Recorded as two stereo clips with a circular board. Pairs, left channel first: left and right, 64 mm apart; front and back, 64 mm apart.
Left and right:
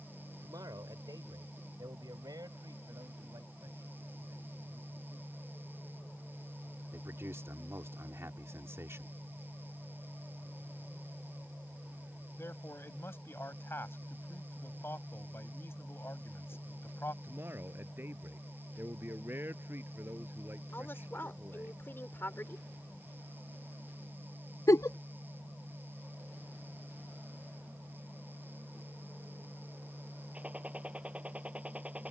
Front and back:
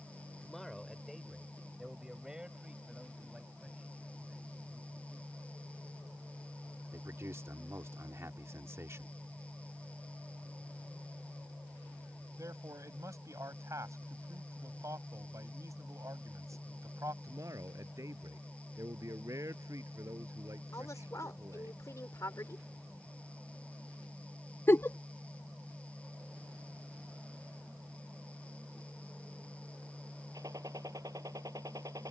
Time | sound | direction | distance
0.4 | a man speaking | 85° right | ?
6.9 | a man speaking | 135° right | ?
12.4 | a man speaking | 140° left | ?
17.2 | a man speaking | 145° right | ?
20.7 | a woman speaking | 35° left | ?
24.7 | a giggle | 55° left | ?
30.3 | a gunshot | 160° right | ?